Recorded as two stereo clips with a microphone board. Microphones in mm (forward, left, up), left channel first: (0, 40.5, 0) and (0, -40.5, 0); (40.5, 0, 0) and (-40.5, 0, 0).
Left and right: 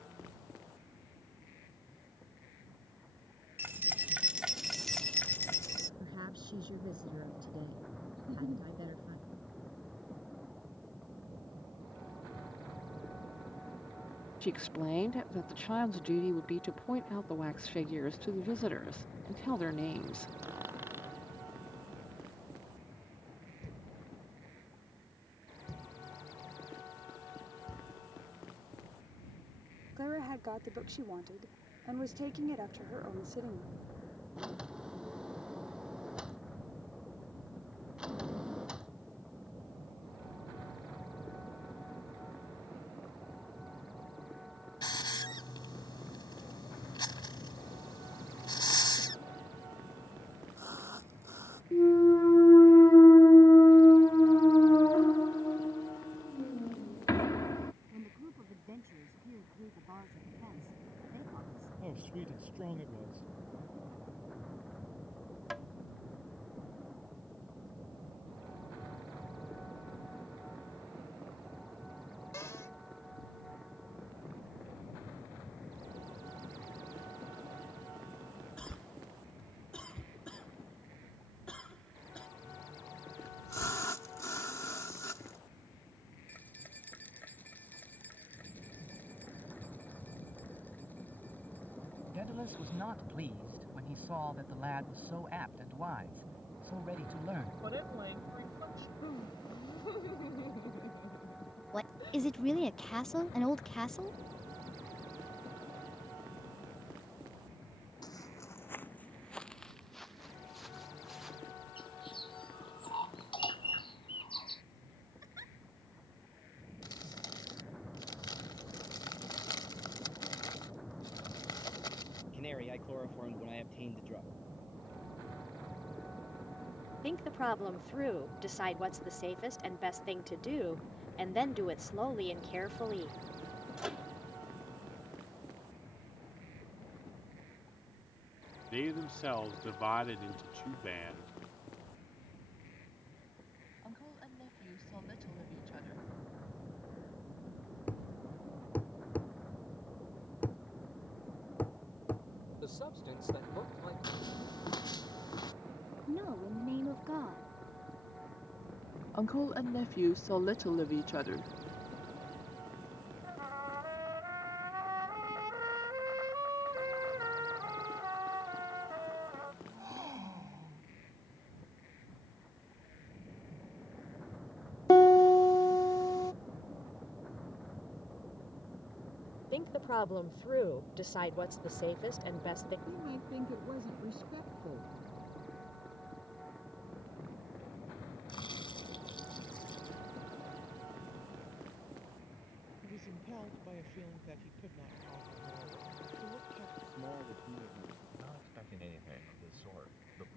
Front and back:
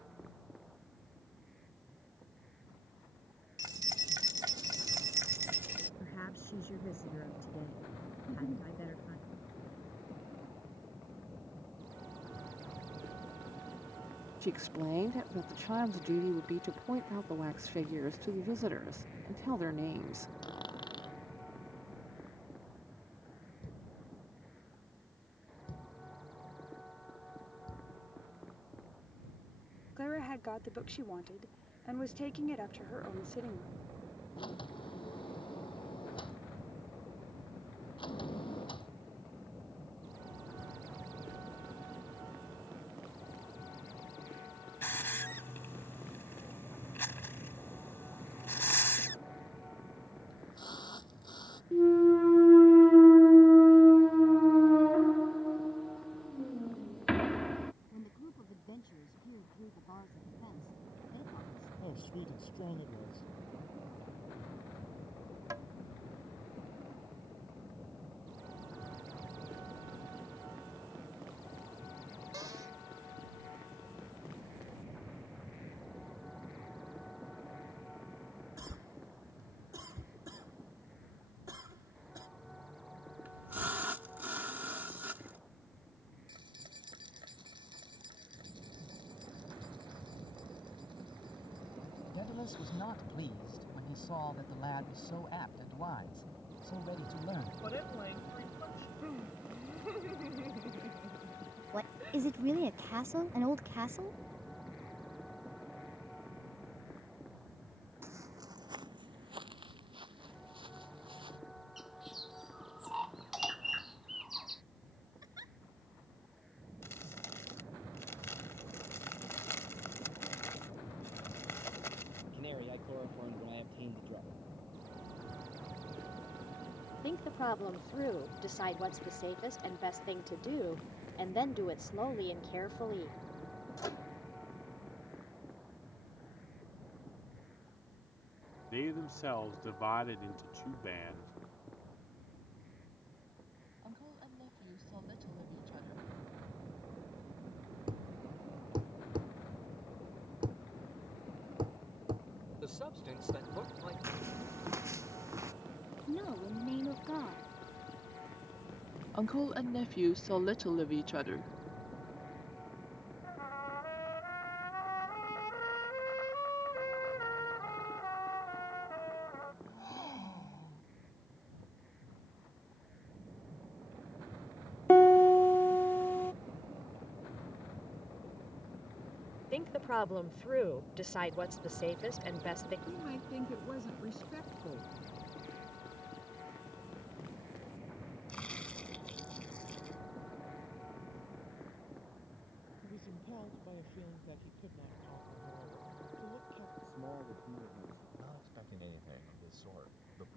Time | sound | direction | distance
3.6 | keys jangling | 145° right | ?
6.0 | a woman speaking | 60° right | ?
8.2 | a giggle | 60° right | ?
14.4 | a woman speaking | 160° left | ?
20.4 | a dropped coin | 30° right | ?
23.6 | a thud | straight ahead | ?
30.0 | a woman speaking | 75° right | ?
34.4 | a sliding door | 10° right | ?
44.8 | a hiss | 60° left | ?
50.3 | a splash | 30° right | ?
51.7 | a clunk | 80° left | ?
57.9 | a woman speaking | 30° right | ?
61.8 | a man speaking | 15° right | ?
65.5 | tapping | 175° right | ?
72.3 | a cupboard door | 145° left | ?
78.6 | a cough | 165° left | ?
83.2 | a splash | 120° left | ?
86.3 | keys jangling | 160° left | ?
92.1 | a man speaking | 20° right | ?
97.6 | a woman speaking | 50° right | ?
99.0 | laughter | 105° left | ?
101.7 | a woman speaking | 170° left | ?
108.0 | footsteps | 120° left | ?
111.8 | a bird | 95° left | ?
115.2 | a giggle | 140° right | ?
116.8 | crumpling | 55° left | ?
122.3 | a man speaking | 170° left | ?
127.0 | a woman speaking | straight ahead | ?
133.8 | a microwave | 10° right | ?
138.7 | a man speaking | 20° left | ?
143.8 | a woman speaking | 170° left | ?
147.9 | a thud | 160° left | ?
152.6 | a man speaking | 100° left | ?
154.0 | footsteps | 120° left | ?
156.1 | a woman speaking | 75° right | ?
159.1 | a woman speaking | 75° left | ?
163.2 | a trumpet | 50° right | ?
169.6 | a gasp | 45° right | ?
174.9 | a piano | 60° left | ?
179.5 | a woman speaking | 80° left | ?
182.9 | a woman speaking | 90° right | ?
188.3 | a crack | 75° left | ?
192.8 | a woman speaking | 5° left | ?
196.8 | a man speaking | 130° right | ?
198.2 | a man speaking | 160° right | ?